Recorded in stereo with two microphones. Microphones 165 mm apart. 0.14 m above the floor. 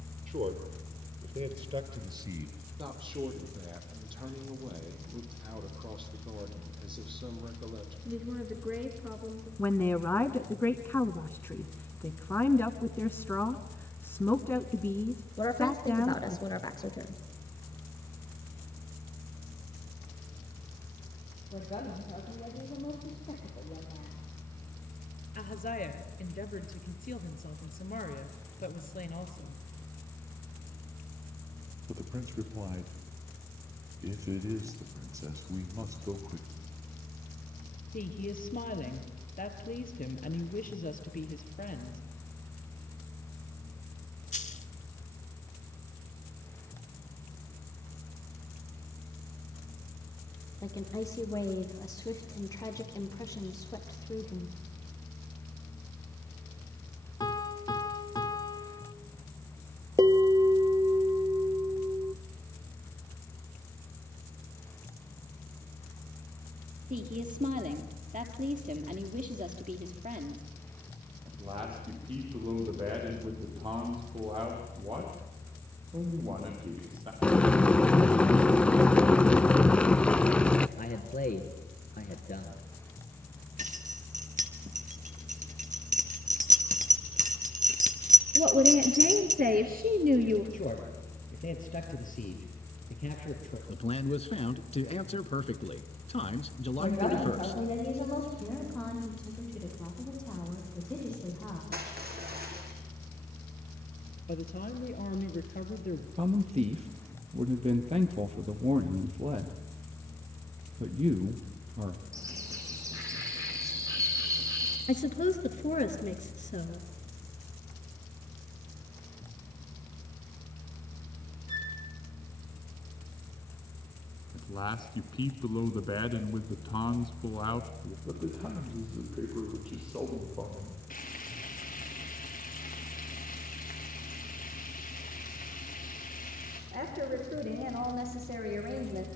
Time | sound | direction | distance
0.3 | a man speaking | 50° right (ahead or behind) | 4 m
2.8 | a man speaking | 30° right (ahead or behind) | 5 m
8.1 | a woman speaking | 10° right (ahead or behind) | 2.5 m
9.6 | a woman speaking | 10° left (ahead or behind) | 1.2 m
15.4 | a woman speaking | 25° left (ahead or behind) | 2 m
21.5 | a woman speaking | 30° left (ahead or behind) | 5.5 m
25.4 | a woman speaking | 55° left (ahead or behind) | 3 m
31.9 | a man speaking | 20° right (ahead or behind) | 3 m
37.9 | a woman speaking | 60° left (ahead or behind) | 3.5 m
44.3 | a dropped coin | 50° left (ahead or behind) | 0.8 m
50.6 | a woman speaking | 20° left (ahead or behind) | 4 m
57.2 | a piano | 25° left (ahead or behind) | 1.1 m
60.0 | a bell | 20° right (ahead or behind) | 0.7 m
66.9 | a woman speaking | 50° right (ahead or behind) | 3.5 m
71.2 | a man speaking | 30° right (ahead or behind) | 6.5 m
77.2 | boiling | 5° left (ahead or behind) | 0.6 m
80.8 | a man speaking | 55° left (ahead or behind) | 3 m
83.6 | keys jangling | 50° right (ahead or behind) | 1.9 m
88.3 | a woman speaking | 60° right (ahead or behind) | 2.5 m
90.5 | a man speaking | 55° left (ahead or behind) | 3.5 m
93.7 | a man speaking | 40° left (ahead or behind) | 1.3 m
96.8 | a woman speaking | 35° left (ahead or behind) | 10 m
98.4 | a woman speaking | 5° left (ahead or behind) | 8 m
101.7 | crushing | 70° right (ahead or behind) | 5 m
104.3 | a woman speaking | 65° left (ahead or behind) | 3 m
106.2 | a man speaking | 40° right (ahead or behind) | 2.5 m
112.1 | a bird | 20° right (ahead or behind) | 7 m
114.9 | a woman speaking | 50° left (ahead or behind) | 2.5 m
121.5 | a flute | 25° right (ahead or behind) | 4 m
124.3 | a man speaking | 30° left (ahead or behind) | 1.4 m
128.1 | a man speaking | 5° right (ahead or behind) | 4.5 m
130.9 | frying | 55° left (ahead or behind) | 5.5 m
136.7 | a woman speaking | 80° right | 7 m